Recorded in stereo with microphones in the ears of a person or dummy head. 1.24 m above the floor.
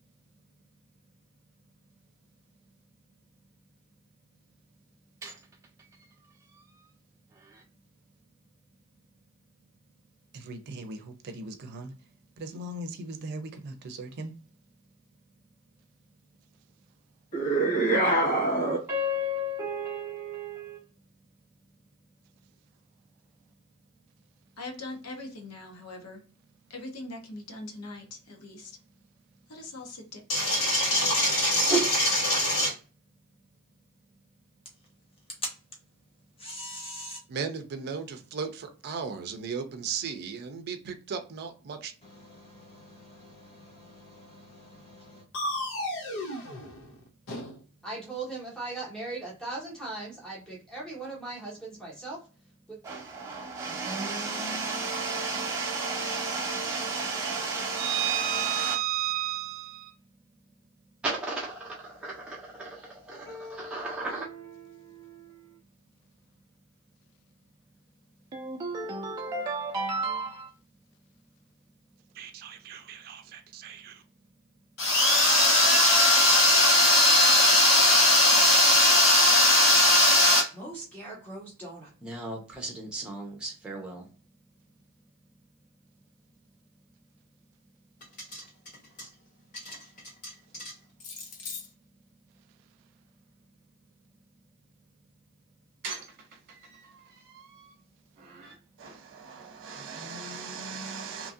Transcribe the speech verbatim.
Every day we hoped that he was gone, but as long as he was there, we could not desert him. I have done everything now, however. Everything that can be done tonight, at least. Let us all sit down. Men have been known to float for hours in the open sea and be picked up not much. I told him if I got married a thousand times, I'd pick every one of my husbands myself with... Scarecrow's donut. Now, precedent songs. Farewell.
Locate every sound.
5.2 s a squeak: 15° right (ahead or behind), 0.6 m
10.3 s a man speaking: 60° right (ahead or behind), 0.6 m
17.3 s a scream: 45° left (ahead or behind), 1.4 m
18.9 s a piano: 15° right (ahead or behind), 1.4 m
24.6 s a woman speaking: 75° left (ahead or behind), 1.0 m
30.3 s boiling: 75° left (ahead or behind), 1.7 m
31.7 s a whoosh: 5° right (ahead or behind), 0.9 m
34.6 s a camera shutter: 25° left (ahead or behind), 0.6 m
37.3 s a man speaking: 55° right (ahead or behind), 0.5 m
42.0 s a microwave: 30° left (ahead or behind), 0.9 m
45.3 s crushing: 65° left (ahead or behind), 0.7 m
47.8 s a woman speaking: 5° left (ahead or behind), 1.2 m
52.8 s a blender: 15° right (ahead or behind), 0.8 m
57.8 s a violin: 45° right (ahead or behind), 0.9 m
61.0 s a dropped coin: 5° right (ahead or behind), 0.6 m
63.2 s a piano: 25° left (ahead or behind), 1.3 m
68.3 s a ringtone: 20° right (ahead or behind), 0.6 m
72.2 s whispering: 50° right (ahead or behind), 0.6 m
74.8 s a drill: 70° left (ahead or behind), 1.1 m
80.5 s a woman speaking: 5° left (ahead or behind), 1.1 m
82.0 s a man speaking: 5° right (ahead or behind), 0.9 m
88.0 s a pop: 45° left (ahead or behind), 1.1 m
91.0 s keys jangling: 40° left (ahead or behind), 0.5 m
95.8 s a squeak: 45° right (ahead or behind), 1.0 m
98.8 s a blender: 65° right (ahead or behind), 0.7 m